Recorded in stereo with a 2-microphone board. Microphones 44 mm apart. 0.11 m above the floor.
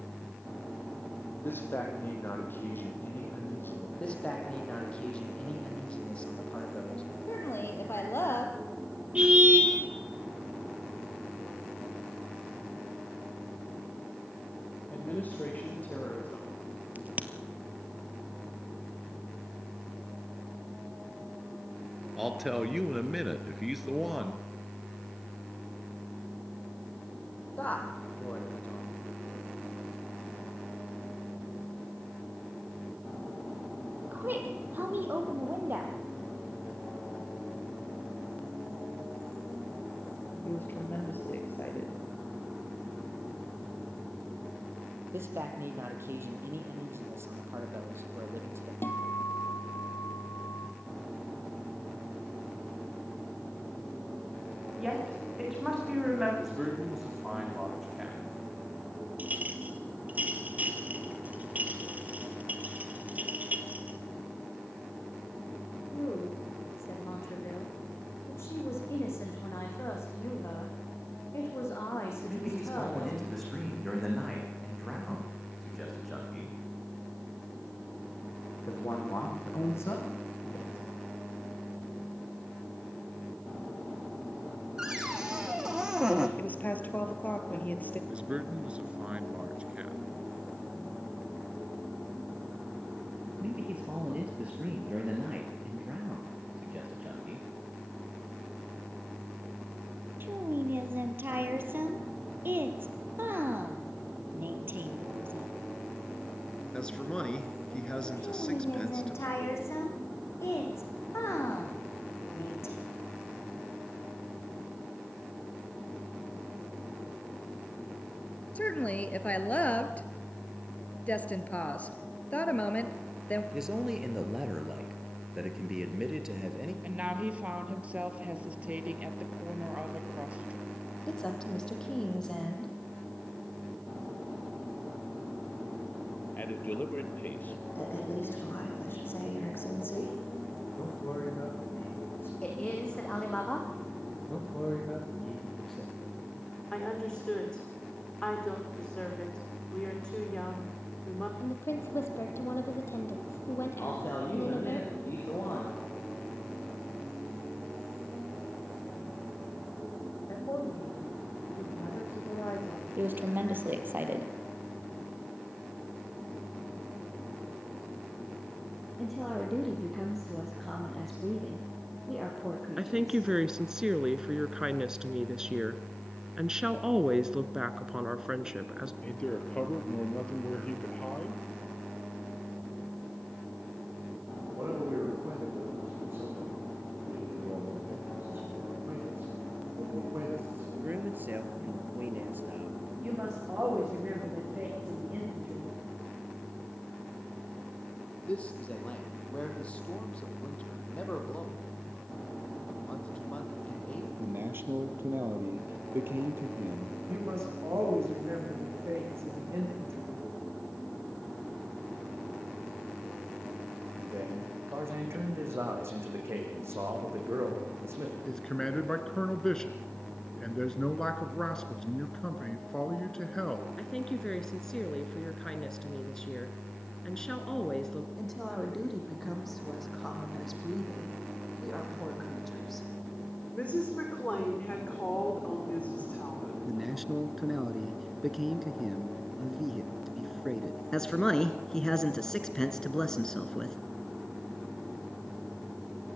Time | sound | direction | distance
1.4 | a man speaking | 50° left (ahead or behind) | 4 m
4.0 | a man speaking | 30° left (ahead or behind) | 4.5 m
7.3 | a woman speaking | 65° left (ahead or behind) | 3.5 m
9.1 | a car horn | 25° right (ahead or behind) | 7 m
14.9 | a woman speaking | 40° left (ahead or behind) | 4 m
16.9 | a crack | 35° right (ahead or behind) | 1.3 m
22.2 | a man speaking | 5° right (ahead or behind) | 1.6 m
27.6 | a man speaking | 35° left (ahead or behind) | 4.5 m
34.1 | a woman speaking | 50° right (ahead or behind) | 4 m
40.5 | a woman speaking | 50° left (ahead or behind) | 2 m
45.1 | a man speaking | 65° right (ahead or behind) | 3 m
48.8 | a guitar | 60° left (ahead or behind) | 1.9 m
54.8 | a woman speaking | 10° right (ahead or behind) | 9.5 m
56.4 | a man speaking | 5° right (ahead or behind) | 8 m
59.2 | a clink | 40° right (ahead or behind) | 2 m
65.9 | a woman speaking | 70° left (ahead or behind) | 7.5 m
72.3 | a man speaking | centre (ahead or behind) | 7.5 m
78.7 | a man speaking | 75° left (ahead or behind) | 8 m
84.8 | a cupboard door | 15° right (ahead or behind) | 2 m
86.4 | a woman speaking | 40° left (ahead or behind) | 2 m
88.1 | a man speaking | 25° right (ahead or behind) | 1.3 m
93.4 | a man speaking | 30° right (ahead or behind) | 2.5 m
100.2 | a woman speaking | 55° right (ahead or behind) | 2.5 m
106.7 | a man speaking | 20° left (ahead or behind) | 1.8 m
108.2 | a woman speaking | 80° left | 6 m
118.5 | a woman speaking | 35° left (ahead or behind) | 1.5 m
123.5 | a man speaking | 15° right (ahead or behind) | 2.5 m
126.8 | a woman speaking | 30° right (ahead or behind) | 1.9 m
131.1 | a woman speaking | 20° left (ahead or behind) | 4 m
136.4 | a man speaking | 45° left (ahead or behind) | 2 m
137.8 | a woman speaking | 55° left (ahead or behind) | 6.5 m
140.8 | a man speaking | 55° left (ahead or behind) | 7 m
142.4 | a woman speaking | 20° left (ahead or behind) | 6 m
144.3 | a man speaking | 10° left (ahead or behind) | 4 m
146.7 | a woman speaking | 20° left (ahead or behind) | 6.5 m
151.4 | a woman speaking | 70° left (ahead or behind) | 3 m
153.8 | a man speaking | 70° left (ahead or behind) | 4.5 m
160.3 | a woman speaking | 75° left (ahead or behind) | 8 m
163.0 | a woman speaking | 50° right (ahead or behind) | 3 m
169.0 | a woman speaking | centre (ahead or behind) | 3 m
172.8 | a woman speaking | 15° right (ahead or behind) | 1.1 m
179.0 | a man speaking | 25° left (ahead or behind) | 2.5 m
184.6 | a man speaking | 60° right (ahead or behind) | 6 m
190.8 | a man speaking | 45° right (ahead or behind) | 2 m
193.0 | a woman speaking | 40° right (ahead or behind) | 8 m
198.3 | a man speaking | 30° left (ahead or behind) | 3.5 m
204.2 | a man speaking | 55° right (ahead or behind) | 2.5 m
207.1 | a woman speaking | 70° right (ahead or behind) | 8 m
214.0 | a man speaking | 65° right (ahead or behind) | 5.5 m
218.2 | a man speaking | 15° left (ahead or behind) | 1.4 m
223.8 | a woman speaking | 10° left (ahead or behind) | 1.6 m
228.2 | a woman speaking | 5° left (ahead or behind) | 5.5 m
233.5 | a woman speaking | 35° left (ahead or behind) | 6.5 m
236.7 | a man speaking | 5° right (ahead or behind) | 1.1 m
240.9 | a man speaking | 15° left (ahead or behind) | 1.3 m